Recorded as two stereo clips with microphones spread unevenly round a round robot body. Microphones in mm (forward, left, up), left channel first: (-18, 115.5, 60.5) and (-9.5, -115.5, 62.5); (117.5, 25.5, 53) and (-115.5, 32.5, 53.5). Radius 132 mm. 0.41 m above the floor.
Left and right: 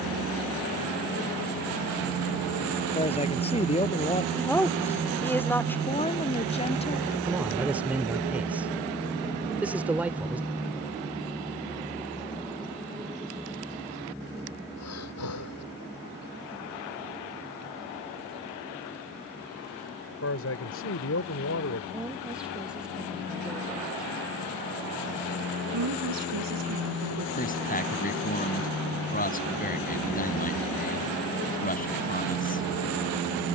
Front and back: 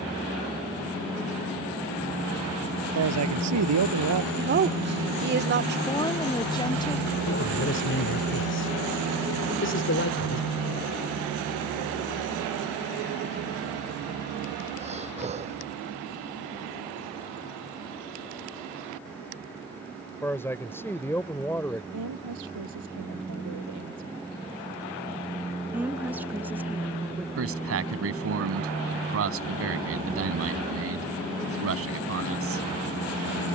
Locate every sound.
3.0 s a man speaking: 160° left
4.3 s a woman speaking: 170° left
5.9 s a woman speaking: 55° left
7.2 s a man speaking: 5° right
14.8 s breathing: 115° left
20.2 s a man speaking: 80° left
21.9 s a woman speaking: 175° right
25.7 s a woman speaking: 100° right
27.4 s a man speaking: 150° left